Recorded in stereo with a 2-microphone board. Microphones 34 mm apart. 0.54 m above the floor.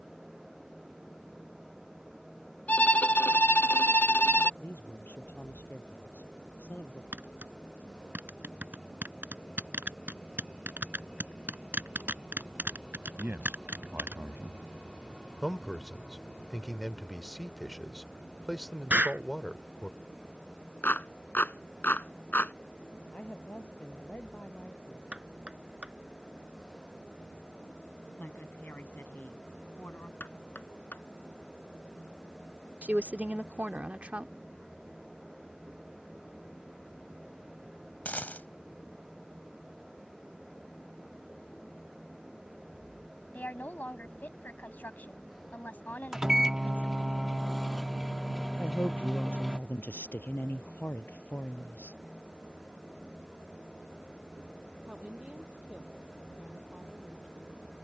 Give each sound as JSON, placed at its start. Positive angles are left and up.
{"t": 2.7, "sound": "a violin", "side_deg": 55}
{"t": 4.6, "sound": "a man speaking", "side_deg": 85}
{"t": 7.1, "sound": "tapping", "side_deg": -75}
{"t": 13.2, "sound": "a man speaking", "side_deg": -75}
{"t": 15.4, "sound": "a man speaking", "side_deg": 5}
{"t": 18.9, "sound": "an explosion", "side_deg": -60}
{"t": 20.8, "sound": "a clap", "side_deg": 65}
{"t": 23.1, "sound": "a man speaking", "side_deg": 50}
{"t": 25.1, "sound": "knocking", "side_deg": -40}
{"t": 28.2, "sound": "a woman speaking", "side_deg": 70}
{"t": 30.2, "sound": "knocking", "side_deg": 70}
{"t": 32.8, "sound": "a woman speaking", "side_deg": -50}
{"t": 38.0, "sound": "a dropped coin", "side_deg": 60}
{"t": 43.3, "sound": "a woman speaking", "side_deg": 65}
{"t": 46.1, "sound": "a microwave", "side_deg": -20}
{"t": 48.6, "sound": "a woman speaking", "side_deg": 80}
{"t": 54.9, "sound": "a woman speaking", "side_deg": -45}